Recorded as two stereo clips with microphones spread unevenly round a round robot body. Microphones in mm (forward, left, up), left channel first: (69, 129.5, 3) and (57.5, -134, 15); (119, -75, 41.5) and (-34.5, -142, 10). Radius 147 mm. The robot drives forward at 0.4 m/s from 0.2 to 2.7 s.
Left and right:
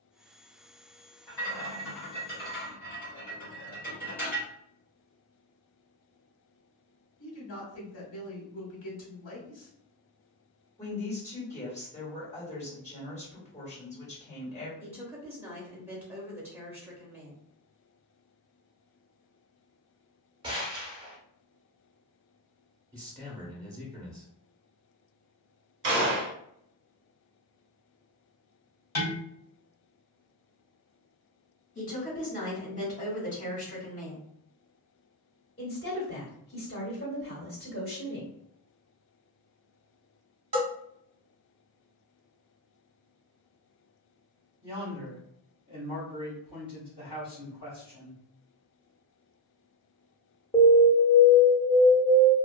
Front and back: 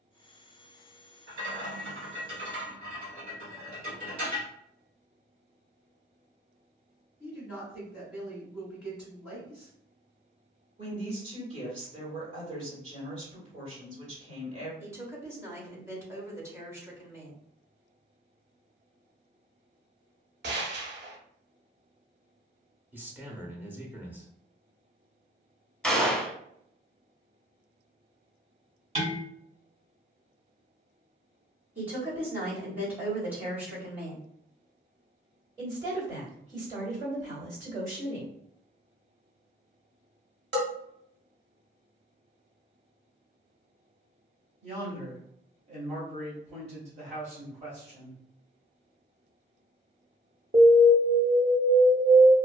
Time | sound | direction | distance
1.3 | a rattle | 170° left | 0.8 m
7.2 | a woman speaking | 120° left | 1.3 m
10.8 | a woman speaking | 165° left | 1.6 m
14.8 | a woman speaking | 170° right | 0.9 m
20.4 | a gunshot | 170° right | 0.5 m
22.9 | a man speaking | 155° right | 0.6 m
25.8 | a gunshot | 70° right | 0.7 m
28.9 | dishes clattering | 145° left | 1.4 m
31.8 | a woman speaking | 135° left | 1.4 m
35.6 | a woman speaking | 150° left | 1.6 m
40.5 | a bell | 160° right | 1.1 m
44.6 | a man speaking | 165° right | 1.1 m
50.5 | an alarm | 165° left | 0.6 m